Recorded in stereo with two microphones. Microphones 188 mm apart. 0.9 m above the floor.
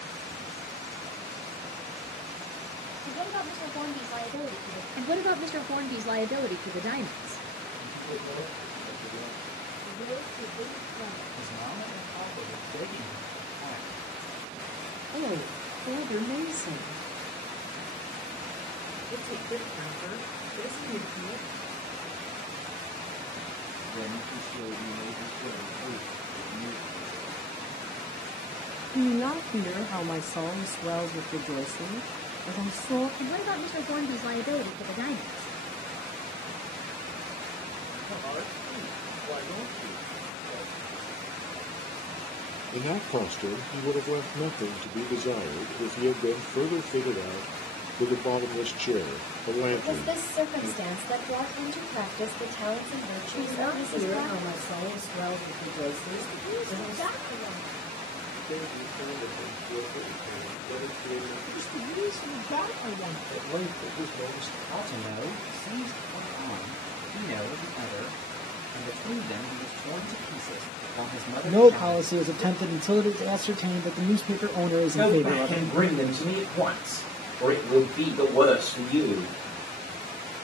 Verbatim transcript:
And what about Mister Hornby's liability for the And what about Mister Hornby's liability for the diamonds? His mom and papa were begging him to act. Oh, Father Mason. It's a good comfort. This is new. Then to show you made this way. Do you not hear how my song swells with rejoicing as I soar? And what about Mister Hornby's liability for the diamonds? Why don't you? In that posture, he would have left nothing to be desired if he had been further fitted out for the bottomless chair, the lantern. It was this circumstance that brought into practice the talents and virtues of Missus Hear how my soul swells with rejoicing. It's the use of that I want. At length it was noticed ought to know, seized upon, you know, the other, and between them he was torn to pieces. No policy is attempted until it is ascertained that the newspaper owner is in favor of it. Go back and bring them to me at once, or it will be the worse for you.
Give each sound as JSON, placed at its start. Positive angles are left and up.
{"t": 3.0, "sound": "a woman speaking", "side_deg": 40, "distance_m": 5.0}
{"t": 5.0, "sound": "a woman speaking", "side_deg": -55, "distance_m": 0.7}
{"t": 7.8, "sound": "a man speaking", "side_deg": 35, "distance_m": 8.0}
{"t": 9.8, "sound": "a woman speaking", "side_deg": 25, "distance_m": 5.5}
{"t": 11.4, "sound": "a man speaking", "side_deg": 50, "distance_m": 4.0}
{"t": 15.1, "sound": "a woman speaking", "side_deg": -40, "distance_m": 1.4}
{"t": 19.1, "sound": "a woman speaking", "side_deg": 10, "distance_m": 4.0}
{"t": 23.9, "sound": "a man speaking", "side_deg": 35, "distance_m": 7.0}
{"t": 28.9, "sound": "a woman speaking", "side_deg": 15, "distance_m": 0.9}
{"t": 33.2, "sound": "a woman speaking", "side_deg": 60, "distance_m": 0.6}
{"t": 38.0, "sound": "a woman speaking", "side_deg": 25, "distance_m": 4.5}
{"t": 42.7, "sound": "a man speaking", "side_deg": 35, "distance_m": 0.8}
{"t": 49.7, "sound": "a woman speaking", "side_deg": 40, "distance_m": 4.5}
{"t": 53.4, "sound": "a woman speaking", "side_deg": 45, "distance_m": 8.0}
{"t": 56.1, "sound": "a woman speaking", "side_deg": 70, "distance_m": 2.5}
{"t": 58.5, "sound": "a man speaking", "side_deg": 75, "distance_m": 3.0}
{"t": 61.5, "sound": "a woman speaking", "side_deg": 40, "distance_m": 1.1}
{"t": 63.3, "sound": "a man speaking", "side_deg": 25, "distance_m": 4.0}
{"t": 64.7, "sound": "a man speaking", "side_deg": 50, "distance_m": 4.0}
{"t": 71.4, "sound": "a man speaking", "side_deg": -20, "distance_m": 0.8}
{"t": 75.0, "sound": "a man speaking", "side_deg": 20, "distance_m": 6.0}